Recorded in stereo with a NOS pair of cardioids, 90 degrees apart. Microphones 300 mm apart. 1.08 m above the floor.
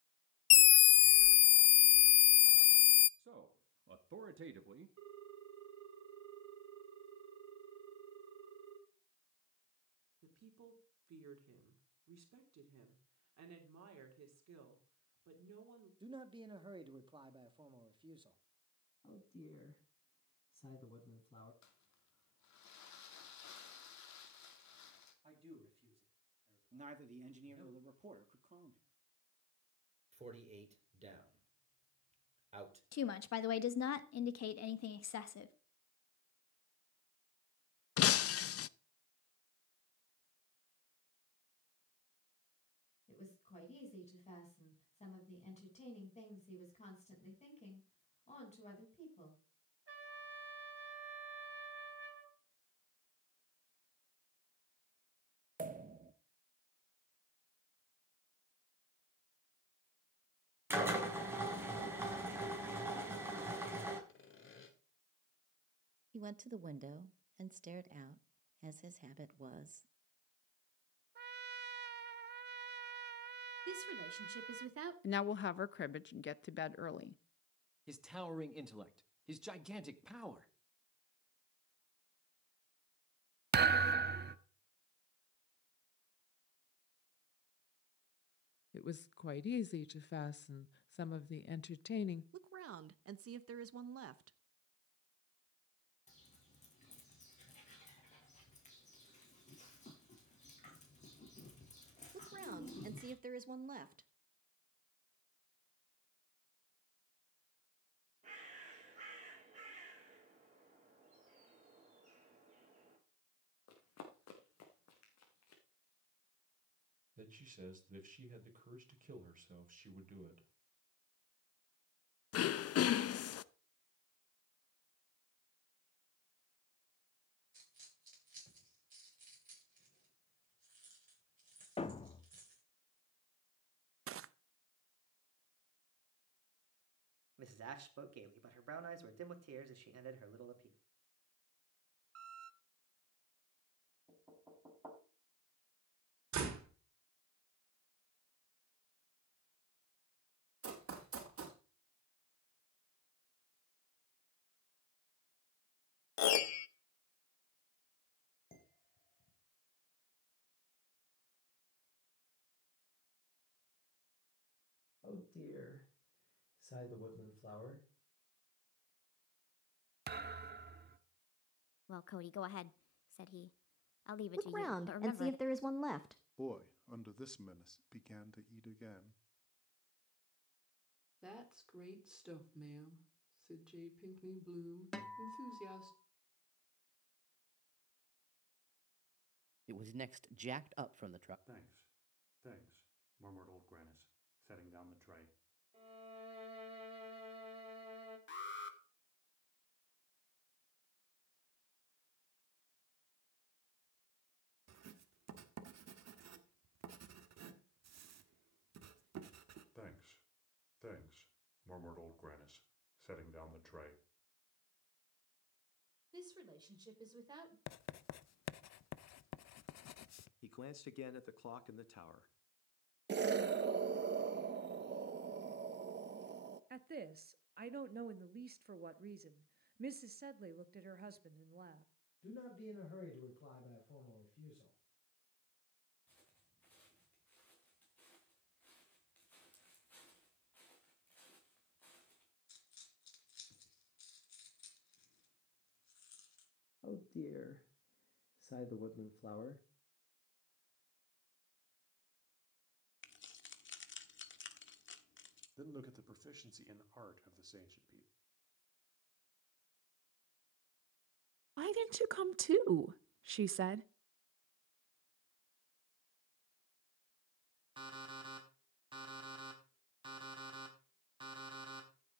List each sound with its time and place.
0.5 s a scream: 60° left, 0.5 m
3.2 s a man speaking: 40° right, 1.3 m
5.0 s a ringtone: 70° right, 2.5 m
10.2 s a woman speaking: 60° right, 3 m
16.0 s a man speaking: 15° right, 1.9 m
19.0 s a man speaking: 20° left, 10 m
21.6 s crumpling: 70° left, 3 m
25.2 s a man speaking: 20° right, 9.5 m
26.7 s a man speaking: 25° right, 2.5 m
30.1 s a man speaking: 20° right, 4 m
32.9 s a woman speaking: 60° left, 1.4 m
38.0 s breaking glass: 50° left, 0.6 m
43.1 s a woman speaking: 20° left, 8.5 m
49.9 s a trumpet: 45° right, 5.5 m
55.6 s a pop: 30° right, 0.9 m
60.7 s a drill: 5° right, 5.5 m
64.1 s sawing: 40° left, 3 m
66.1 s a woman speaking: 25° right, 0.9 m
71.2 s a trumpet: 35° right, 0.8 m
73.7 s a woman speaking: 50° right, 1.9 m
75.0 s a woman speaking: 40° left, 0.7 m
77.9 s a man speaking: straight ahead, 1.8 m
83.5 s a thud: 35° right, 1.1 m
88.7 s a woman speaking: 40° left, 0.7 m
92.3 s a woman speaking: 50° right, 0.9 m
96.1 s footsteps: 25° left, 5.5 m
102.1 s a woman speaking: 30° right, 1.6 m
108.2 s a bird: 25° right, 6.5 m
113.7 s running footsteps: 65° left, 3.5 m
117.2 s a man speaking: 25° right, 5 m
122.3 s throat clearing: 55° left, 0.6 m
127.5 s a dropped coin: 30° right, 9 m
131.8 s a thud: 20° left, 1.0 m
134.1 s crushing: 50° right, 0.6 m
137.4 s a man speaking: 60° right, 3 m
142.2 s a squeak: 55° right, 0.9 m
144.1 s knocking: 10° right, 4.5 m
146.3 s a door slam: 60° right, 3.5 m
150.6 s running footsteps: 50° right, 4 m
156.2 s a piano: 65° left, 0.8 m
158.5 s dishes clattering: 30° left, 5 m
165.0 s a man speaking: 30° left, 5.5 m
170.1 s a thud: 35° right, 1.3 m
171.9 s a woman speaking: 55° left, 0.7 m
174.4 s a woman speaking: straight ahead, 0.9 m
176.4 s a man speaking: straight ahead, 1.2 m
181.2 s a woman speaking: 5° right, 4 m
184.9 s a guitar: straight ahead, 2.0 m
189.7 s a man speaking: 25° right, 0.6 m
191.5 s a man speaking: 10° right, 3 m
195.7 s a violin: 20° right, 3.5 m
198.3 s an alarm: 40° left, 2.5 m
204.7 s writing: 60° right, 1.6 m
209.8 s a man speaking: straight ahead, 5 m
216.1 s a woman speaking: 15° right, 5 m
217.7 s writing: 60° left, 0.6 m
220.4 s a man speaking: 60° left, 1.2 m
223.1 s an explosion: 35° right, 0.9 m
226.7 s a woman speaking: 30° right, 1.4 m
232.2 s a man speaking: 40° left, 4.5 m
236.1 s footsteps: 5° left, 6.5 m
242.5 s a dropped coin: 65° left, 3.5 m
246.8 s a man speaking: 35° left, 1.4 m
253.0 s keys jangling: 40° left, 1.6 m
255.6 s a man speaking: 15° right, 2 m
261.6 s a woman speaking: 45° right, 0.6 m
267.8 s an alarm clock: 15° right, 5.5 m